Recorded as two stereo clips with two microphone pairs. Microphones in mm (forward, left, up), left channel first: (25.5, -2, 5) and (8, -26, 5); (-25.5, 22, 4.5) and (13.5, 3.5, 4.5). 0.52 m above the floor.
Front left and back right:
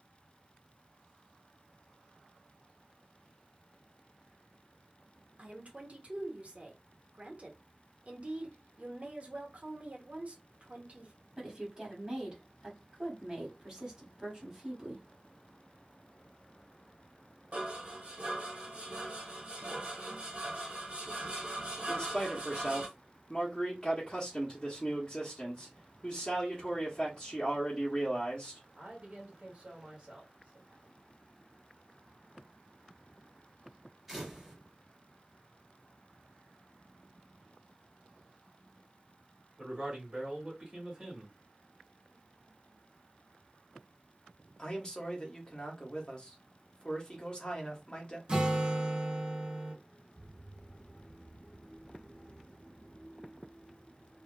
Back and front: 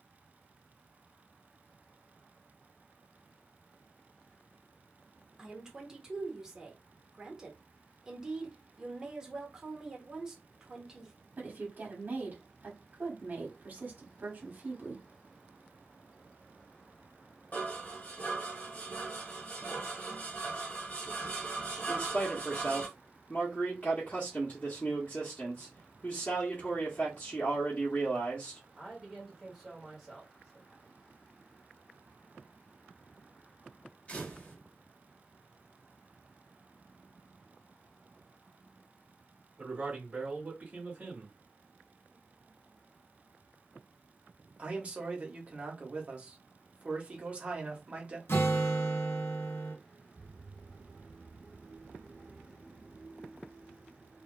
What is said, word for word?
I am twenty-two, you say. Granted. Indeed, you may as well call me at once twenty. But if you'd get a maid, a good maid, persisted Bertram feebly. In spite of herself, Marguerite got accustomed to this new existence, whose salutary effects she already realized. I begin to think so myself. But regarding Beryl, what became of him? I am sorry that you cannot go with us, for if he goes high enough, my death...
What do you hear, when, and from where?
5.4 s a woman speaking: 100° right, 1.0 m
11.4 s a woman speaking: 65° right, 1.4 m
17.5 s dishes clattering: 160° right, 1.3 m
21.9 s a man speaking: 115° left, 0.9 m
28.8 s a woman speaking: 110° right, 1.4 m
34.1 s a camera shutter: 165° left, 1.4 m
39.6 s a man speaking: 60° right, 1.4 m
44.6 s a man speaking: 10° left, 1.1 m
48.3 s a guitar: 175° left, 0.7 m
50.1 s an explosion: 25° right, 1.0 m